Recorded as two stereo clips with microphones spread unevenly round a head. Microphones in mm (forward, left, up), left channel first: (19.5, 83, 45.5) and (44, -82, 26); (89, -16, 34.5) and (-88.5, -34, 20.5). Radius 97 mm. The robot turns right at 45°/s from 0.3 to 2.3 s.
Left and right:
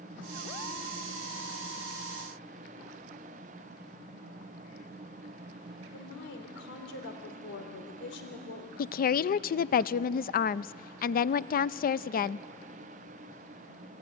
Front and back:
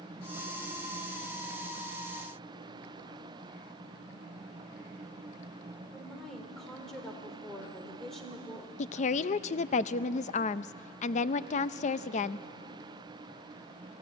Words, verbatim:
He carried her to the bedroom in his arms, and then went downstairs again.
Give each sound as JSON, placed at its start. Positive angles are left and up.
{"t": 5.9, "sound": "a woman speaking", "azimuth_deg": 95, "distance_m": 3.5}
{"t": 8.8, "sound": "a woman speaking", "azimuth_deg": 60, "distance_m": 0.5}